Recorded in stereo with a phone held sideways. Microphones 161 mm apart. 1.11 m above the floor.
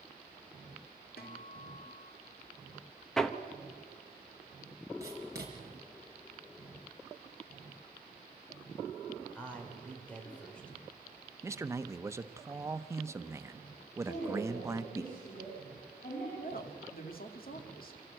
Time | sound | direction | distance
1.2 | a guitar | 80° left | 3.5 m
3.2 | hammering | 5° left (ahead or behind) | 1.1 m
5.0 | writing | 20° right (ahead or behind) | 4.5 m
9.3 | a man speaking | 5° left (ahead or behind) | 4 m
11.4 | a man speaking | 15° right (ahead or behind) | 0.7 m
14.0 | a woman speaking | 65° left (ahead or behind) | 8 m
16.4 | a woman speaking | 65° left (ahead or behind) | 2 m